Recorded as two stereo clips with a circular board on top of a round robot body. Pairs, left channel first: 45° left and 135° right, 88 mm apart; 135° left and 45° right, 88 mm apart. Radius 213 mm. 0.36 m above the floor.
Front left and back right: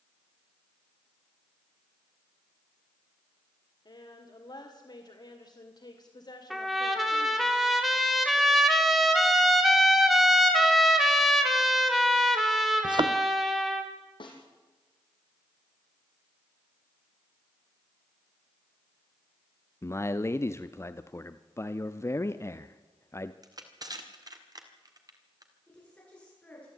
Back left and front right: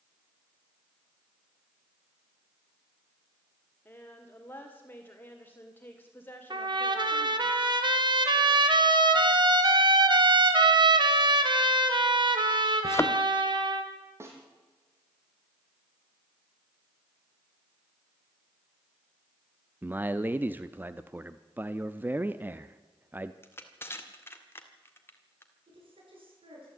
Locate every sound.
3.9 s a woman speaking: 70° left, 2.5 m
6.5 s a trumpet: 45° right, 2.5 m
12.8 s a thud: 165° right, 0.9 m
14.2 s a snare drum: 15° left, 3.5 m
19.8 s a man speaking: 10° left, 0.9 m
23.4 s crushing: 165° right, 2.5 m
25.7 s a woman speaking: 30° right, 7.5 m